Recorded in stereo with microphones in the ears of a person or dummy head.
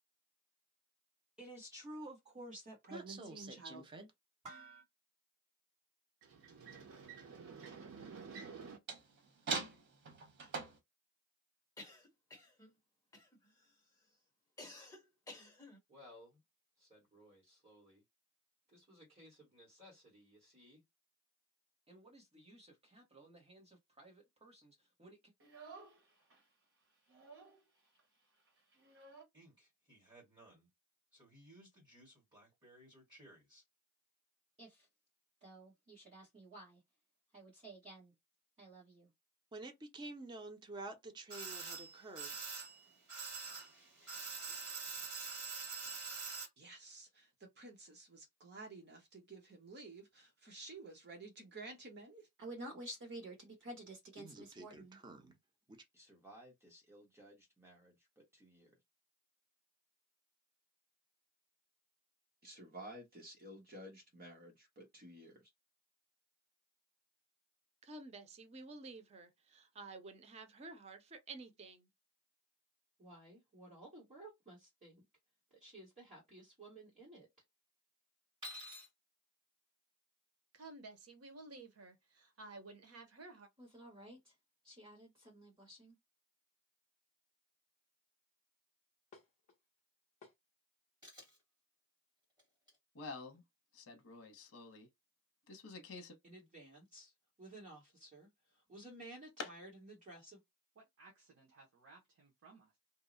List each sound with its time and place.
1.4 s a woman speaking: 5° right (ahead or behind), 1.0 m; by 3.9 s 70° right (ahead or behind), 1.3 m
2.9 s a woman speaking: 25° right (ahead or behind), 0.7 m
4.4 s dishes clattering: 35° right (ahead or behind), 1.8 m
6.2 s a sliding door: 70° right (ahead or behind), 0.6 m
8.9 s a door slam: 60° right (ahead or behind), 0.7 m
11.8 s a cough: 20° left (ahead or behind), 0.9 m
15.9 s a man speaking: 35° right (ahead or behind), 1.6 m
21.9 s a man speaking: 25° right (ahead or behind), 0.9 m
25.4 s a child speaking: 70° right (ahead or behind), 1.1 m
29.3 s a man speaking: 30° right (ahead or behind), 1.7 m
34.6 s a woman speaking: 30° right (ahead or behind), 1.1 m
39.5 s a woman speaking: 25° right (ahead or behind), 0.5 m
41.3 s a doorbell: 60° right (ahead or behind), 1.7 m
46.6 s a woman speaking: 50° right (ahead or behind), 0.8 m
52.4 s a woman speaking: 60° right (ahead or behind), 1.2 m
54.2 s a man speaking: 20° right (ahead or behind), 0.5 m
55.9 s a man speaking: 15° right (ahead or behind), 1.0 m
62.4 s a man speaking: 45° right (ahead or behind), 1.0 m
67.8 s a woman speaking: 30° right (ahead or behind), 0.6 m
73.0 s a woman speaking: 40° right (ahead or behind), 1.5 m
78.4 s cutlery clinking: 30° right (ahead or behind), 1.4 m
80.5 s a woman speaking: 75° right (ahead or behind), 0.8 m
83.6 s a woman speaking: 20° right (ahead or behind), 1.4 m
89.1 s dishes clattering: 40° left (ahead or behind), 0.6 m
91.0 s a camera shutter: 20° right (ahead or behind), 1.5 m
93.0 s a man speaking: 80° left, 0.7 m
96.2 s a woman speaking: 35° right (ahead or behind), 1.5 m
99.4 s a clap: 85° left, 0.7 m
100.8 s a man speaking: 65° right (ahead or behind), 0.8 m